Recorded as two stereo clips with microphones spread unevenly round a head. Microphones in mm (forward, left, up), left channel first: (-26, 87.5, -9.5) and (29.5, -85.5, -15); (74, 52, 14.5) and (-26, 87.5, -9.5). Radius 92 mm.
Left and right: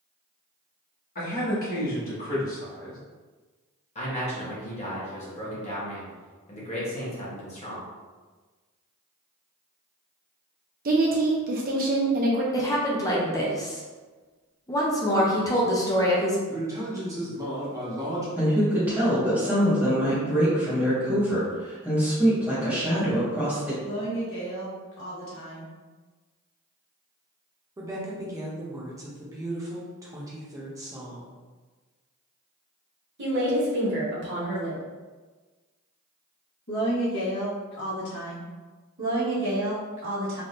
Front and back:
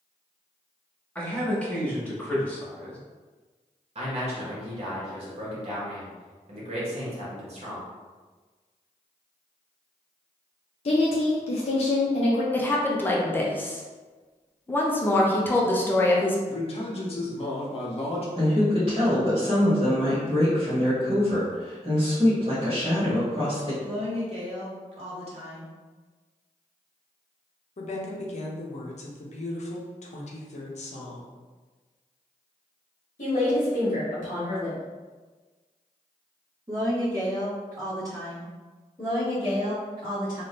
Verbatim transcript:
I had occasion to criticize. Dignity, distinction, and equi- it happened like this. Once more, he told the story of his. Intelligence is marred by large. And who could tell but some of them might break from their covert and sweep like a shadow across the. Blowing a gale all the time. Rebecca began the words of the beautiful twenty-third Psalm. He laid his finger upon her lip. Blowing a gale all the time. Blowing a gale all the time.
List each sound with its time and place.
1.1 s a man speaking: 65° left, 1.5 m
4.0 s a man speaking: 165° left, 1.2 m
10.8 s a woman speaking: 50° right, 0.8 m
12.5 s a woman speaking: 60° left, 0.6 m
16.5 s a man speaking: 10° right, 1.0 m
18.4 s a woman speaking: 150° right, 1.2 m
23.8 s a woman speaking: 130° left, 1.4 m
27.8 s a woman speaking: straight ahead, 0.7 m
33.2 s a woman speaking: 50° right, 1.5 m
36.7 s a woman speaking: 120° left, 1.2 m
39.0 s a woman speaking: 90° right, 1.7 m